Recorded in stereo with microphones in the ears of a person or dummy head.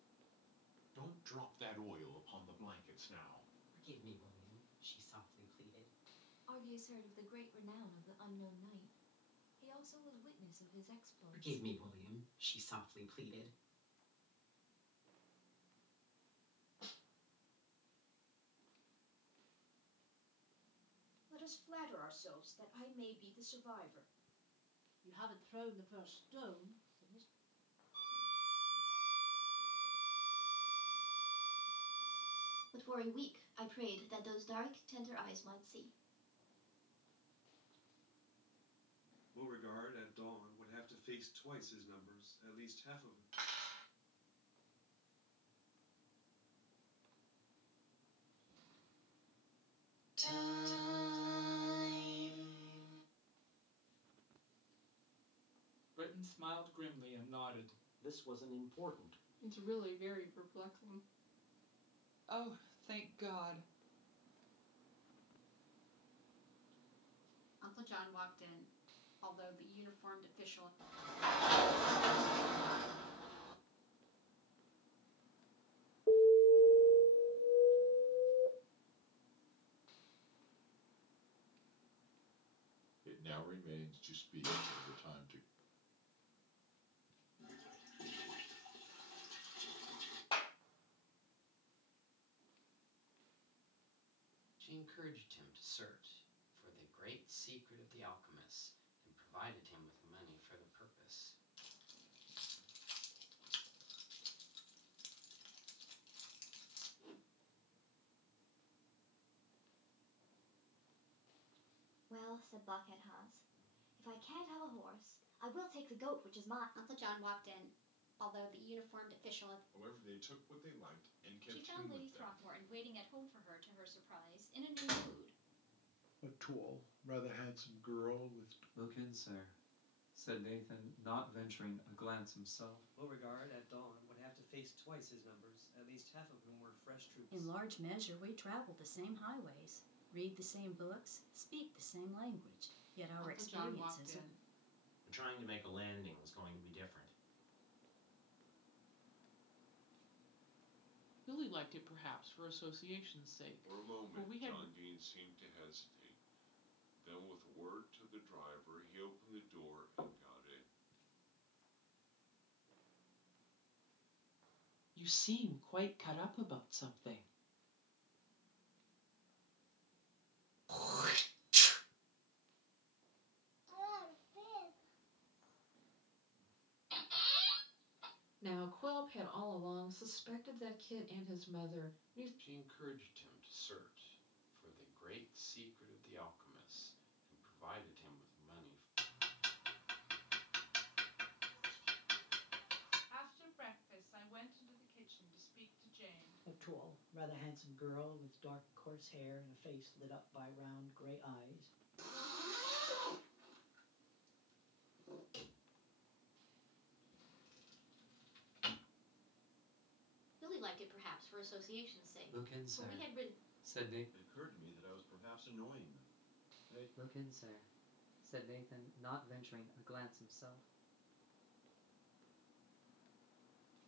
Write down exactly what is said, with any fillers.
Don't drop that oil upon the blankets now. Forgive me, William, she softly pleaded. Argius heard of the great renown of the unknown knight. He also was witness of his exploits. Forgive me, William, she softly pleaded. Let us flatter ourselves that I may be the survivor. You haven't thrown the first stone, said Mister But for a week I prayed that those dark, tender eyes might see. Beauregard at dawn would have to face twice his numbers, at least half of it. Time. Britain smiled grimly and nodded. This wasn't important. It's really very perplexing. Oh, thank God. Uncle John walked in, although the uniformed official... It now remains to speak of the time to... She encouraged him to search for the great secret of the alchemists and provided him with money for the purpose. Well, said Blockhead Hans, if I can't have a horse, I will take the goat which is mine. Uncle John walked in, although the uniformed official... However, they took what they liked and kept him with them. She found Lady Throckmorton waiting at home for her, to her surprise, in a new mood. A tall, rather handsome girl with... Look in, sir, said Nathan, not venturing a glance himself. Beauregard at dawn would have to face twice his numbers, at least half of whom were fresh troops. In large measure, we travel the same highways, read the same books, speak the same language, yet our Uncle experiences are... But trying to make a landing was going to be different. Billy liked it perhaps for association's sake. For a moment, we had... John Dean seemed to hesitate. Then with a word to the driver, he opened the door and got in. You seem quite cut up about something. Now, Quilp had all along suspected that Kit and his mother knew... She encouraged him to search for the great secret of the alchemists and provided him with money. After breakfast, I went into the kitchen to speak to Jane. A tall, rather handsome girl with dark, coarse hair and a face lit up by round, grey eyes. Like it perhaps for association's sake. Look in, sir, we had rid- said Nathan. It occurred to me that I was perhaps annoying them. Hey. Look in, sir, said Nathan, not venturing a glance himself.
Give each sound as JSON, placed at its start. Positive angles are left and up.
{"t": 0.9, "sound": "a man speaking", "side_deg": -55, "distance_m": 0.8}
{"t": 3.7, "sound": "a woman speaking", "side_deg": 20, "distance_m": 1.6}
{"t": 6.5, "sound": "a woman speaking", "side_deg": 65, "distance_m": 0.9}
{"t": 11.3, "sound": "a woman speaking", "side_deg": 0, "distance_m": 1.4}
{"t": 16.8, "sound": "a snare drum", "side_deg": 20, "distance_m": 1.6}
{"t": 21.3, "sound": "a woman speaking", "side_deg": 10, "distance_m": 1.6}
{"t": 25.0, "sound": "a woman speaking", "side_deg": -55, "distance_m": 1.1}
{"t": 27.9, "sound": "a violin", "side_deg": 25, "distance_m": 1.1}
{"t": 32.7, "sound": "a woman speaking", "side_deg": 5, "distance_m": 1.7}
{"t": 39.3, "sound": "a man speaking", "side_deg": 65, "distance_m": 0.9}
{"t": 43.3, "sound": "cutlery clinking", "side_deg": -40, "distance_m": 0.5}
{"t": 50.2, "sound": "singing", "side_deg": 20, "distance_m": 1.7}
{"t": 56.0, "sound": "a man speaking", "side_deg": -35, "distance_m": 1.1}
{"t": 58.0, "sound": "a man speaking", "side_deg": 30, "distance_m": 0.8}
{"t": 59.4, "sound": "a woman speaking", "side_deg": 65, "distance_m": 1.0}
{"t": 62.3, "sound": "a woman speaking", "side_deg": -20, "distance_m": 0.5}
{"t": 67.6, "sound": "a woman speaking", "side_deg": 75, "distance_m": 1.0}
{"t": 70.8, "sound": "a sliding door", "side_deg": -5, "distance_m": 0.8}
{"t": 76.1, "sound": "an alarm", "side_deg": 15, "distance_m": 1.4}
{"t": 83.0, "sound": "a man speaking", "side_deg": -25, "distance_m": 0.5}
{"t": 84.4, "sound": "a gunshot", "side_deg": 15, "distance_m": 1.7}
{"t": 87.4, "sound": "a toilet flushing", "side_deg": 65, "distance_m": 1.0}
{"t": 90.3, "sound": "a clap", "side_deg": 30, "distance_m": 0.5}
{"t": 94.6, "sound": "a man speaking", "side_deg": -25, "distance_m": 1.3}
{"t": 101.6, "sound": "keys jangling", "side_deg": 30, "distance_m": 0.6}
{"t": 107.0, "sound": "a whoosh", "side_deg": 5, "distance_m": 1.4}
{"t": 112.1, "sound": "a woman speaking", "side_deg": -10, "distance_m": 0.6}
{"t": 116.8, "sound": "a woman speaking", "side_deg": -30, "distance_m": 0.7}
{"t": 119.7, "sound": "a man speaking", "side_deg": -5, "distance_m": 1.2}
{"t": 121.5, "sound": "a woman speaking", "side_deg": -45, "distance_m": 1.4}
{"t": 124.8, "sound": "a door slam", "side_deg": -5, "distance_m": 1.4}
{"t": 126.2, "sound": "a man speaking", "side_deg": 45, "distance_m": 0.5}
{"t": 128.8, "sound": "a man speaking", "side_deg": 65, "distance_m": 1.0}
{"t": 132.9, "sound": "a man speaking", "side_deg": 50, "distance_m": 0.8}
{"t": 137.3, "sound": "a woman speaking", "side_deg": -70, "distance_m": 0.6}
{"t": 143.2, "sound": "a woman speaking", "side_deg": -30, "distance_m": 0.9}
{"t": 145.1, "sound": "a man speaking", "side_deg": 20, "distance_m": 1.7}
{"t": 151.3, "sound": "a woman speaking", "side_deg": 25, "distance_m": 0.5}
{"t": 153.7, "sound": "a man speaking", "side_deg": -35, "distance_m": 1.0}
{"t": 160.0, "sound": "knocking", "side_deg": 65, "distance_m": 0.7}
{"t": 165.0, "sound": "a woman speaking", "side_deg": 25, "distance_m": 0.8}
{"t": 170.7, "sound": "throat clearing", "side_deg": -40, "distance_m": 0.9}
{"t": 173.7, "sound": "a child speaking", "side_deg": -20, "distance_m": 0.9}
{"t": 176.9, "sound": "a squeak", "side_deg": 0, "distance_m": 1.4}
{"t": 178.4, "sound": "a woman speaking", "side_deg": -5, "distance_m": 1.3}
{"t": 182.4, "sound": "a man speaking", "side_deg": 5, "distance_m": 1.5}
{"t": 189.0, "sound": "ticking", "side_deg": 5, "distance_m": 1.4}
{"t": 193.1, "sound": "a woman speaking", "side_deg": 15, "distance_m": 1.7}
{"t": 196.4, "sound": "a man speaking", "side_deg": 45, "distance_m": 0.8}
{"t": 202.0, "sound": "a zipper", "side_deg": -15, "distance_m": 1.0}
{"t": 205.3, "sound": "a drawer", "side_deg": 45, "distance_m": 1.0}
{"t": 210.4, "sound": "a woman speaking", "side_deg": 5, "distance_m": 1.4}
{"t": 212.3, "sound": "a man speaking", "side_deg": -40, "distance_m": 1.0}
{"t": 214.1, "sound": "a man speaking", "side_deg": 65, "distance_m": 1.2}
{"t": 217.0, "sound": "a man speaking", "side_deg": -10, "distance_m": 0.5}